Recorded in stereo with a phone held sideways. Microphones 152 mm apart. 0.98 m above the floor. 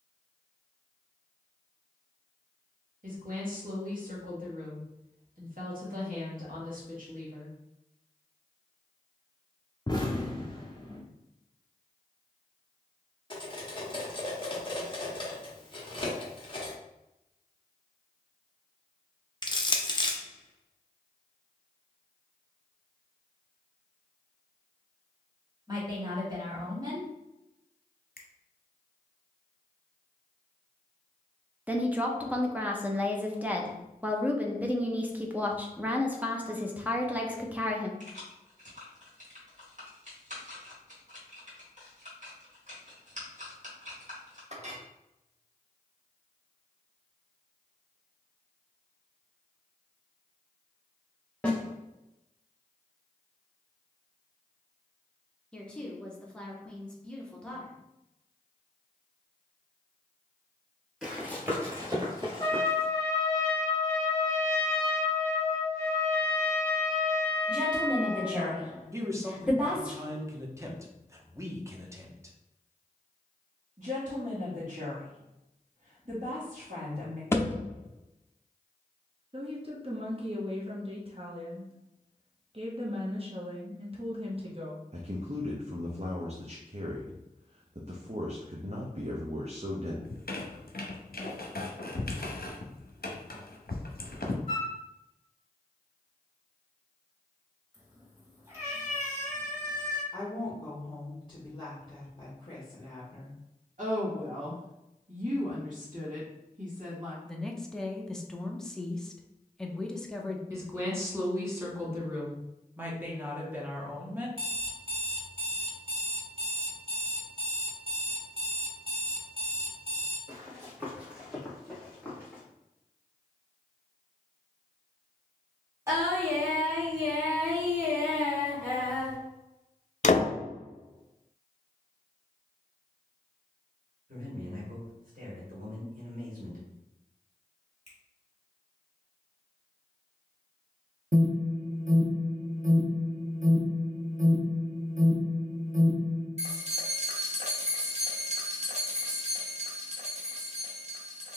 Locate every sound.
3.0 s a woman speaking: 65° right (ahead or behind), 1.7 m
9.9 s an explosion: 30° left (ahead or behind), 0.7 m
13.3 s cutlery clinking: 35° left (ahead or behind), 1.0 m
19.4 s crushing: 30° left (ahead or behind), 0.6 m
25.7 s a woman speaking: 25° right (ahead or behind), 1.7 m
28.2 s a finger snap: 75° left (ahead or behind), 0.7 m
31.7 s a woman speaking: 10° right (ahead or behind), 0.6 m
38.0 s keys jangling: 55° right (ahead or behind), 1.5 m
44.5 s a clink: 50° right (ahead or behind), 0.7 m
51.4 s a snare drum: 10° left (ahead or behind), 1.0 m
55.5 s a woman speaking: 5° left (ahead or behind), 0.7 m
61.0 s running footsteps: 5° right (ahead or behind), 1.3 m; by 62.9 s 45° right (ahead or behind), 1.4 m
62.4 s a trumpet: 25° left (ahead or behind), 1.3 m
67.5 s a woman speaking: 5° right (ahead or behind), 1.9 m
68.9 s a man speaking: 20° right (ahead or behind), 0.7 m
73.8 s a woman speaking: 60° right (ahead or behind), 1.3 m
77.3 s a thud: 15° left (ahead or behind), 0.6 m
79.3 s a woman speaking: 40° right (ahead or behind), 0.6 m
84.9 s a man speaking: 45° right (ahead or behind), 0.5 m
90.0 s a squeak: 85° left, 0.6 m
94.5 s a flute: 70° right (ahead or behind), 1.8 m
97.7 s a cat meowing: 15° right (ahead or behind), 1.4 m
100.1 s a woman speaking: 30° left (ahead or behind), 1.2 m
103.8 s a woman speaking: 55° right (ahead or behind), 1.8 m
107.2 s a woman speaking: 5° left (ahead or behind), 0.5 m
110.5 s a woman speaking: 15° right (ahead or behind), 1.3 m
112.8 s a woman speaking: 10° right (ahead or behind), 0.8 m
114.4 s an alarm clock: 35° right (ahead or behind), 0.8 m
120.3 s running footsteps: 25° right (ahead or behind), 1.8 m; by 122.4 s 15° left (ahead or behind), 2 m
125.9 s singing: 15° right (ahead or behind), 1.6 m
130.0 s a door slam: 50° left (ahead or behind), 0.5 m
134.1 s a man speaking: 65° right (ahead or behind), 1.4 m
137.9 s a finger snap: 50° left (ahead or behind), 1.6 m
141.1 s an alarm: 60° right (ahead or behind), 0.8 m
146.4 s keys jangling: 45° right (ahead or behind), 0.9 m